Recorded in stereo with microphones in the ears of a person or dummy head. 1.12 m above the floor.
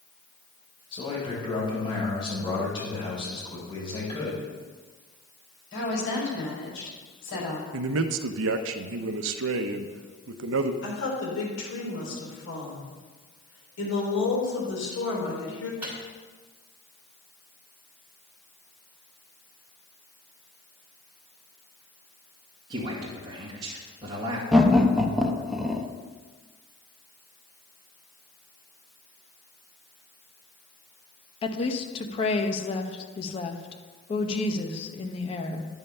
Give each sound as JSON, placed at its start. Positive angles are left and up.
{"t": 0.9, "sound": "a man speaking", "side_deg": 25, "distance_m": 4.5}
{"t": 5.7, "sound": "a woman speaking", "side_deg": 65, "distance_m": 5.0}
{"t": 7.7, "sound": "a man speaking", "side_deg": -85, "distance_m": 0.7}
{"t": 10.8, "sound": "a woman speaking", "side_deg": 70, "distance_m": 3.5}
{"t": 15.8, "sound": "a microwave", "side_deg": -5, "distance_m": 2.5}
{"t": 22.7, "sound": "a man speaking", "side_deg": -25, "distance_m": 2.0}
{"t": 24.5, "sound": "laughter", "side_deg": -5, "distance_m": 1.1}
{"t": 31.4, "sound": "a woman speaking", "side_deg": 30, "distance_m": 1.0}